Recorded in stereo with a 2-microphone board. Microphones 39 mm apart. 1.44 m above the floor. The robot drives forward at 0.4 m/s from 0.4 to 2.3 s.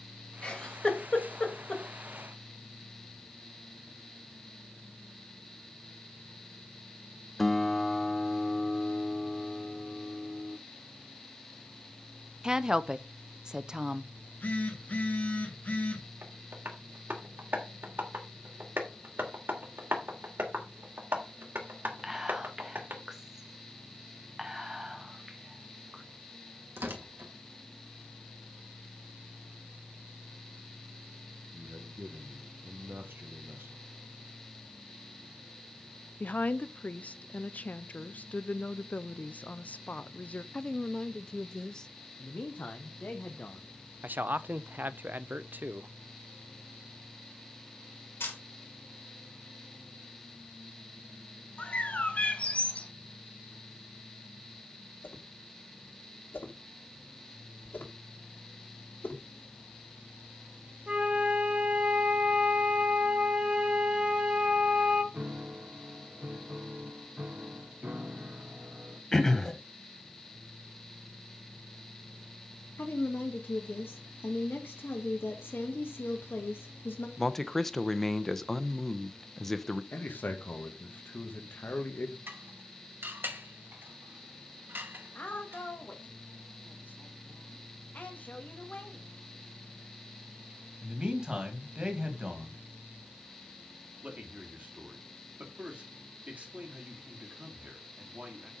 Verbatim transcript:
Can't help it, said Tom. Behind the priest and a chanter stood the notabilities on a spot reserved. Having reminded you of this, in the meantime, day had dawned. I shall often have to advert too. Of this, I may next tell you that Sandy Seal Place was my... Monte Cristo remained as unmoved as if the... Re- Any psychologist who is entirely ignorant... I'll go with you, and show you the way. In the meantime, day had dawned. Let me hear your story. But first, explain how you came to come here and why you...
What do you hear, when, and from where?
0.4 s a giggle: 35° left (ahead or behind), 2.0 m; by 1.8 s 30° left (ahead or behind), 2.5 m
7.4 s a guitar: 5° left (ahead or behind), 0.6 m
12.4 s a woman speaking: 15° right (ahead or behind), 0.6 m
14.2 s a phone buzzing: 45° left (ahead or behind), 1.9 m
16.2 s tapping: 60° right (ahead or behind), 2.5 m
22.0 s whispering: 10° right (ahead or behind), 1.6 m
26.8 s tearing paper: 80° right, 2 m
31.5 s a man speaking: 70° right (ahead or behind), 1.4 m
36.2 s a woman speaking: 40° left (ahead or behind), 0.6 m
40.5 s a woman speaking: 20° left (ahead or behind), 0.6 m
42.2 s a man speaking: 45° left (ahead or behind), 1.0 m
44.0 s a man speaking: 50° right (ahead or behind), 0.5 m
48.2 s a camera shutter: 80° left, 3.5 m
51.6 s a bird: 35° left (ahead or behind), 1.0 m
55.0 s a whoosh: 60° left (ahead or behind), 1.7 m
60.9 s a flute: 30° right (ahead or behind), 1.5 m
65.1 s a piano: 40° right (ahead or behind), 1.0 m
69.1 s throat clearing: 15° left (ahead or behind), 1.3 m
72.8 s a woman speaking: 75° left (ahead or behind), 1.6 m
77.2 s a man speaking: 10° left (ahead or behind), 0.8 m
79.9 s a man speaking: 60° left (ahead or behind), 1.9 m
82.3 s dishes clattering: 60° right (ahead or behind), 1.2 m
85.2 s a woman speaking: 50° left (ahead or behind), 2 m
90.8 s a man speaking: 20° right (ahead or behind), 1.7 m
94.0 s a man speaking: 40° right (ahead or behind), 2.5 m